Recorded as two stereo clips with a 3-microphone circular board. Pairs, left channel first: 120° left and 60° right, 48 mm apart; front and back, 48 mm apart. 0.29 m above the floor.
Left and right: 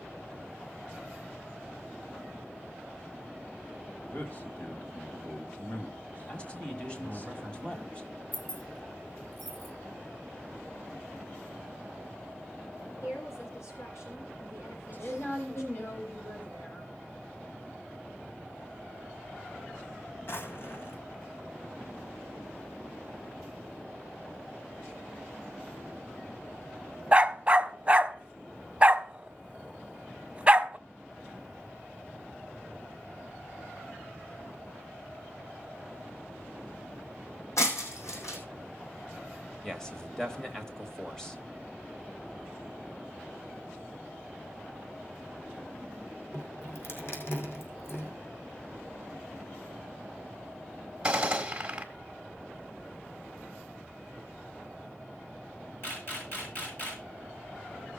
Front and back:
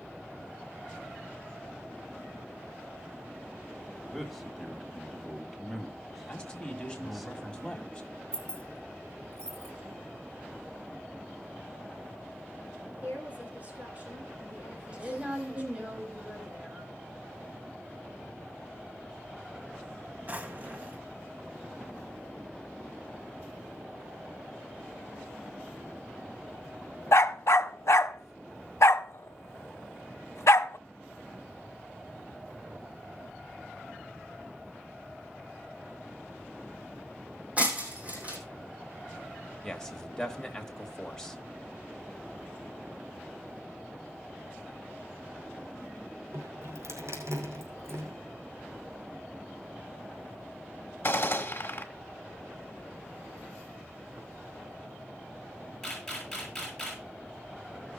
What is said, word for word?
As to the additional reference letters, here was the destruction of the earth. Did not even know we were there. Yes, he's a definite ethical force.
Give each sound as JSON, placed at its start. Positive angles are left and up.
{"t": 4.0, "sound": "a man speaking", "azimuth_deg": 90, "distance_m": 1.8}
{"t": 6.3, "sound": "a man speaking", "azimuth_deg": 65, "distance_m": 1.9}
{"t": 8.3, "sound": "keys jangling", "azimuth_deg": 70, "distance_m": 1.8}
{"t": 13.0, "sound": "a woman speaking", "azimuth_deg": 125, "distance_m": 3.0}
{"t": 14.9, "sound": "a woman speaking", "azimuth_deg": 125, "distance_m": 1.4}
{"t": 20.3, "sound": "a drawer", "azimuth_deg": 130, "distance_m": 1.1}
{"t": 27.1, "sound": "a dog barking", "azimuth_deg": 5, "distance_m": 0.5}
{"t": 37.6, "sound": "breaking glass", "azimuth_deg": 120, "distance_m": 2.5}
{"t": 39.6, "sound": "a man speaking", "azimuth_deg": 60, "distance_m": 1.1}
{"t": 46.3, "sound": "dripping", "azimuth_deg": 155, "distance_m": 2.5}
{"t": 51.0, "sound": "a gunshot", "azimuth_deg": 5, "distance_m": 1.3}
{"t": 55.8, "sound": "a camera shutter", "azimuth_deg": 80, "distance_m": 5.5}